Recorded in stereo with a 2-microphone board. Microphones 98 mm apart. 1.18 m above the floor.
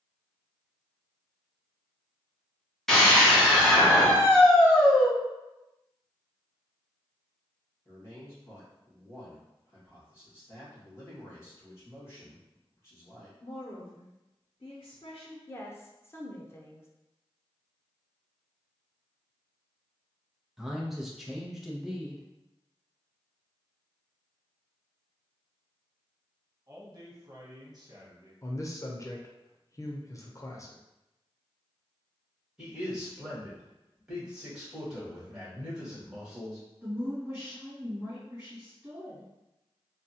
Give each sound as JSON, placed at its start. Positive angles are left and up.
{"t": 2.9, "sound": "a scream", "side_deg": 5, "distance_m": 1.2}
{"t": 7.8, "sound": "a man speaking", "side_deg": 30, "distance_m": 1.6}
{"t": 13.4, "sound": "a woman speaking", "side_deg": 60, "distance_m": 0.7}
{"t": 15.5, "sound": "a woman speaking", "side_deg": 25, "distance_m": 0.6}
{"t": 20.6, "sound": "a man speaking", "side_deg": 0, "distance_m": 0.6}
{"t": 26.7, "sound": "a man speaking", "side_deg": -40, "distance_m": 1.3}
{"t": 28.4, "sound": "a man speaking", "side_deg": 30, "distance_m": 0.6}
{"t": 32.6, "sound": "a man speaking", "side_deg": -5, "distance_m": 1.8}
{"t": 36.8, "sound": "a woman speaking", "side_deg": -15, "distance_m": 1.9}